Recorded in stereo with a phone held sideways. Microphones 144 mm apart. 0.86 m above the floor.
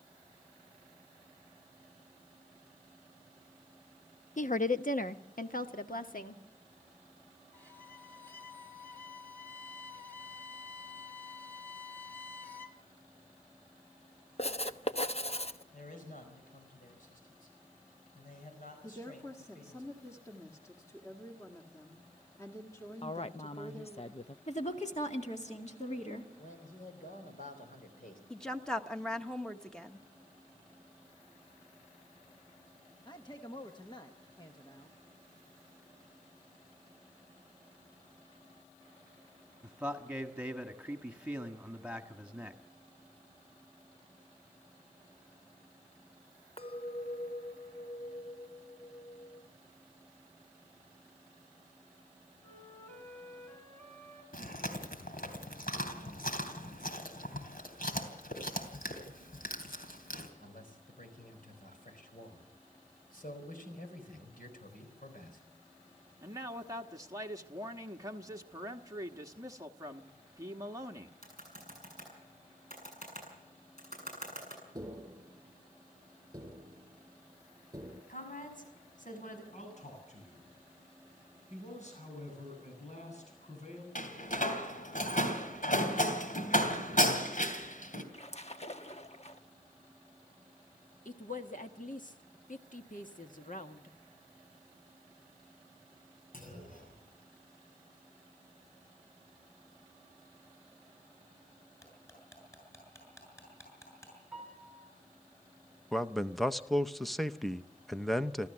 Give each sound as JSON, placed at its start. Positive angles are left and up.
{"t": 4.4, "sound": "a woman speaking", "side_deg": 60, "distance_m": 0.6}
{"t": 7.5, "sound": "a violin", "side_deg": 15, "distance_m": 2.5}
{"t": 14.4, "sound": "writing", "side_deg": 45, "distance_m": 0.9}
{"t": 15.7, "sound": "a man speaking", "side_deg": 75, "distance_m": 4.5}
{"t": 18.8, "sound": "a woman speaking", "side_deg": 20, "distance_m": 1.8}
{"t": 23.0, "sound": "a woman speaking", "side_deg": 45, "distance_m": 0.6}
{"t": 24.5, "sound": "a woman speaking", "side_deg": 50, "distance_m": 2.0}
{"t": 26.4, "sound": "a man speaking", "side_deg": 75, "distance_m": 3.5}
{"t": 28.3, "sound": "a woman speaking", "side_deg": 5, "distance_m": 1.2}
{"t": 33.0, "sound": "a man speaking", "side_deg": 30, "distance_m": 1.3}
{"t": 39.6, "sound": "a man speaking", "side_deg": -10, "distance_m": 1.8}
{"t": 46.6, "sound": "a clink", "side_deg": 45, "distance_m": 1.6}
{"t": 52.4, "sound": "a flute", "side_deg": 15, "distance_m": 4.5}
{"t": 54.3, "sound": "chewing", "side_deg": 85, "distance_m": 3.0}
{"t": 60.4, "sound": "a man speaking", "side_deg": 80, "distance_m": 4.5}
{"t": 66.2, "sound": "a man speaking", "side_deg": -25, "distance_m": 1.1}
{"t": 71.2, "sound": "typing on a keyboard", "side_deg": 55, "distance_m": 8.0}
{"t": 74.8, "sound": "tapping", "side_deg": -20, "distance_m": 4.5}
{"t": 78.1, "sound": "a woman speaking", "side_deg": 65, "distance_m": 5.5}
{"t": 79.5, "sound": "a man speaking", "side_deg": 55, "distance_m": 9.5}
{"t": 84.0, "sound": "a door slam", "side_deg": 65, "distance_m": 3.0}
{"t": 88.1, "sound": "a splash", "side_deg": 50, "distance_m": 1.0}
{"t": 91.0, "sound": "a woman speaking", "side_deg": 65, "distance_m": 1.4}
{"t": 96.3, "sound": "a clunk", "side_deg": 65, "distance_m": 8.5}
{"t": 101.8, "sound": "cutlery clinking", "side_deg": 20, "distance_m": 7.5}
{"t": 104.3, "sound": "a piano", "side_deg": -5, "distance_m": 3.5}
{"t": 105.9, "sound": "a man speaking", "side_deg": 0, "distance_m": 0.6}